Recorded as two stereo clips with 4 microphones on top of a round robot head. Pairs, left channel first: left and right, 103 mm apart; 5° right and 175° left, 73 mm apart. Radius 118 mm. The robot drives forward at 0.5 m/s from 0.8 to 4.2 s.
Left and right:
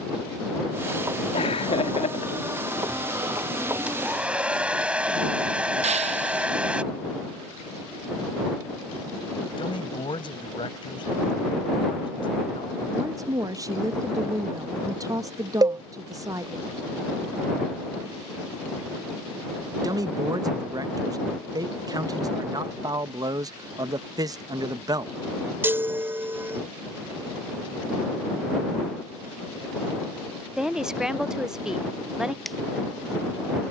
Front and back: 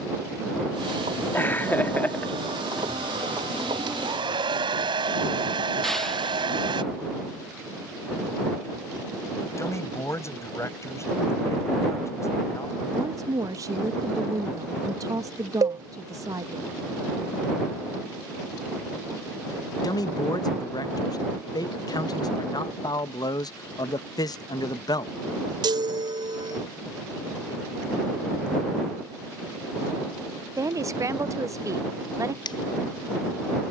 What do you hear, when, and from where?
1.3 s laughter: 55° left; by 2.9 s 70° left
3.9 s a hair dryer: 170° right
5.8 s breaking glass: 90° right
9.6 s a man speaking: 45° left
12.9 s a woman speaking: 145° right
15.6 s a cowbell: 145° right
19.8 s a man speaking: 35° right
25.6 s a chime: 160° right
30.6 s a woman speaking: 170° right
32.5 s a finger snap: straight ahead